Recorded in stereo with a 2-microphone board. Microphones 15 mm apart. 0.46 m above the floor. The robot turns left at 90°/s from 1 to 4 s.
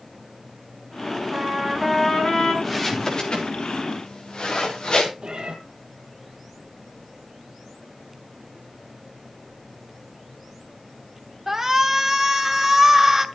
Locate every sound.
1.3 s a trumpet: 130° right, 5 m; by 2.5 s 120° left, 5 m
2.6 s footsteps: 10° left (ahead or behind), 5.5 m; by 5.1 s 55° left (ahead or behind), 3.5 m
5.2 s a cat meowing: 60° right (ahead or behind), 2 m
11.5 s a shout: 15° right (ahead or behind), 0.8 m